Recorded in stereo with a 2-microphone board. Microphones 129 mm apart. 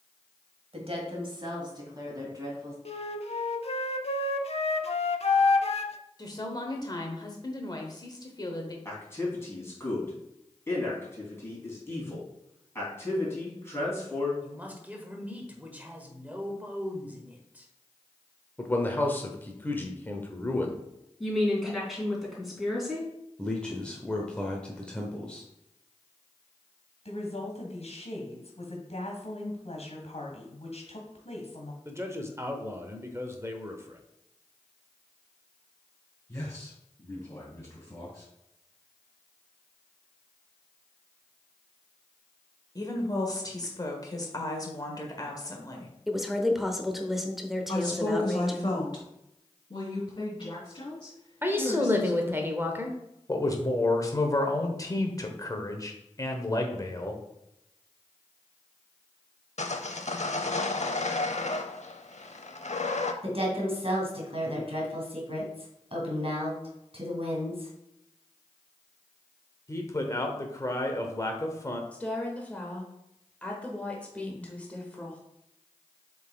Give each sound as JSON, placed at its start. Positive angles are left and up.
{"t": 0.7, "sound": "a woman speaking", "side_deg": -55, "distance_m": 1.8}
{"t": 2.9, "sound": "a flute", "side_deg": 60, "distance_m": 0.5}
{"t": 6.2, "sound": "a woman speaking", "side_deg": 35, "distance_m": 1.0}
{"t": 8.8, "sound": "a man speaking", "side_deg": 20, "distance_m": 3.5}
{"t": 14.4, "sound": "a man speaking", "side_deg": -10, "distance_m": 1.2}
{"t": 18.6, "sound": "a man speaking", "side_deg": 15, "distance_m": 1.1}
{"t": 21.2, "sound": "a woman speaking", "side_deg": 0, "distance_m": 3.0}
{"t": 23.4, "sound": "a man speaking", "side_deg": 10, "distance_m": 0.9}
{"t": 27.1, "sound": "a woman speaking", "side_deg": 60, "distance_m": 2.0}
{"t": 31.9, "sound": "a man speaking", "side_deg": -20, "distance_m": 0.9}
{"t": 36.3, "sound": "a man speaking", "side_deg": 25, "distance_m": 3.0}
{"t": 42.8, "sound": "a woman speaking", "side_deg": 30, "distance_m": 1.5}
{"t": 46.1, "sound": "a woman speaking", "side_deg": 0, "distance_m": 0.8}
{"t": 47.7, "sound": "a woman speaking", "side_deg": 35, "distance_m": 1.7}
{"t": 49.7, "sound": "a woman speaking", "side_deg": 45, "distance_m": 3.0}
{"t": 51.4, "sound": "a woman speaking", "side_deg": -15, "distance_m": 1.0}
{"t": 53.3, "sound": "a man speaking", "side_deg": 30, "distance_m": 1.1}
{"t": 59.6, "sound": "sawing", "side_deg": 70, "distance_m": 0.7}
{"t": 63.2, "sound": "a woman speaking", "side_deg": -50, "distance_m": 2.5}
{"t": 69.7, "sound": "a man speaking", "side_deg": 25, "distance_m": 1.1}
{"t": 71.9, "sound": "a woman speaking", "side_deg": 10, "distance_m": 1.1}